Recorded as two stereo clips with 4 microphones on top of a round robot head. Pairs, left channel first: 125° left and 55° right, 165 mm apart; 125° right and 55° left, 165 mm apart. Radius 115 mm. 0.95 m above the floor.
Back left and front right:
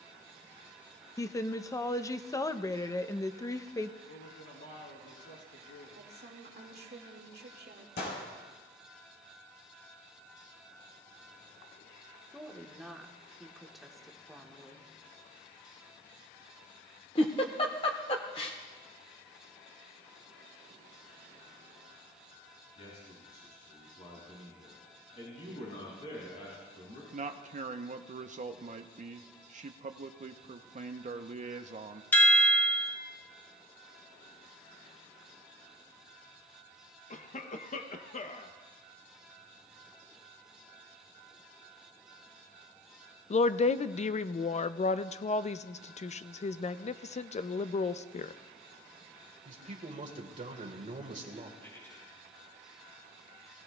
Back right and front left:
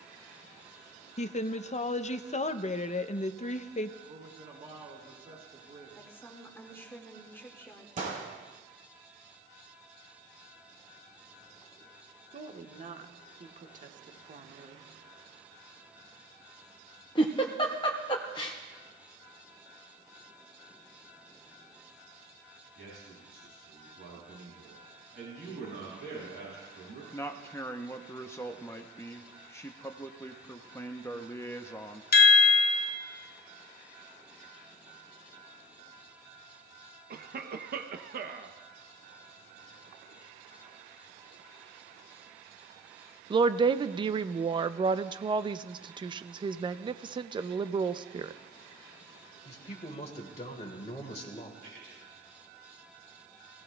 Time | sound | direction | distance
1.2 | a woman speaking | 165° right | 0.6 m
4.0 | a man speaking | 110° left | 2.5 m
6.0 | a woman speaking | 50° right | 1.8 m
8.0 | a gunshot | 100° left | 3 m
12.3 | a woman speaking | 35° left | 1.2 m
17.1 | a giggle | straight behind | 0.7 m
22.8 | a man speaking | 75° left | 7 m
27.1 | a man speaking | 55° right | 0.7 m
32.1 | a chime | 155° right | 0.8 m
37.1 | a cough | 80° left | 0.7 m
43.3 | a woman speaking | 105° left | 0.5 m
49.5 | a man speaking | 80° right | 1.5 m
51.6 | a man speaking | 50° left | 3.5 m